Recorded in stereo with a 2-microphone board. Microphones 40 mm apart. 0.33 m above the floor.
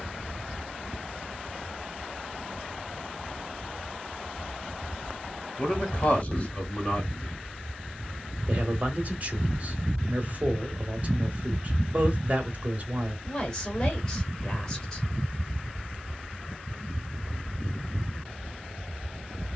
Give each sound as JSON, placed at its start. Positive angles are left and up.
{"t": 5.6, "sound": "a man speaking", "side_deg": 35, "distance_m": 1.3}
{"t": 8.5, "sound": "a man speaking", "side_deg": -40, "distance_m": 1.0}
{"t": 13.2, "sound": "a woman speaking", "side_deg": 15, "distance_m": 1.2}